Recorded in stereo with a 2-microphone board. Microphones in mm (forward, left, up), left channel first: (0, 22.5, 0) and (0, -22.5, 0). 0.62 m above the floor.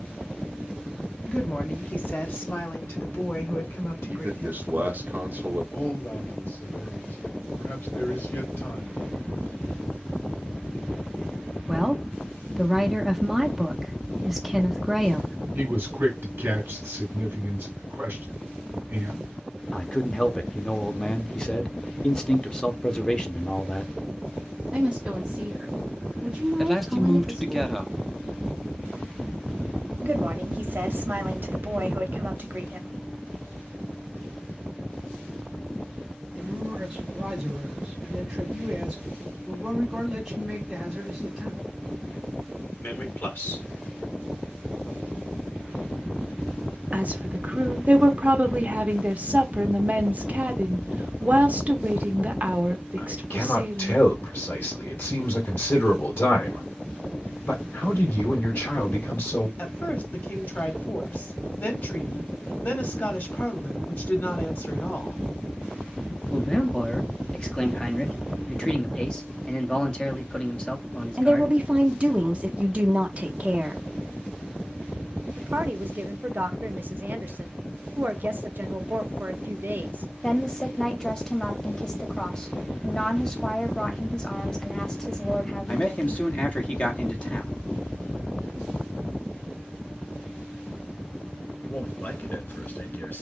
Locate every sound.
1.3 s a woman speaking: 30° left (ahead or behind), 0.9 m; by 4.6 s 65° left (ahead or behind), 2.5 m
3.9 s a man speaking: 40° right (ahead or behind), 1.1 m
5.7 s a man speaking: 60° left (ahead or behind), 2 m
11.7 s a woman speaking: centre (ahead or behind), 0.8 m
15.6 s a man speaking: 50° right (ahead or behind), 2 m
19.7 s a man speaking: 20° left (ahead or behind), 0.6 m
24.7 s a woman speaking: 15° right (ahead or behind), 1.3 m
26.6 s a man speaking: 5° left (ahead or behind), 0.8 m
30.0 s a woman speaking: 50° right (ahead or behind), 1.0 m
36.4 s a man speaking: 5° right (ahead or behind), 1.6 m
42.8 s a man speaking: 65° left (ahead or behind), 1.5 m
46.9 s a woman speaking: 35° right (ahead or behind), 0.8 m
53.0 s a man speaking: 60° left (ahead or behind), 2 m
59.6 s a woman speaking: 50° left (ahead or behind), 1.7 m
66.3 s a man speaking: 25° left (ahead or behind), 0.9 m
71.2 s a woman speaking: 25° right (ahead or behind), 0.8 m
75.4 s a woman speaking: 45° right (ahead or behind), 0.7 m
80.2 s a woman speaking: 15° left (ahead or behind), 0.9 m
85.7 s a man speaking: 40° left (ahead or behind), 0.9 m
91.6 s a man speaking: 50° left (ahead or behind), 2.5 m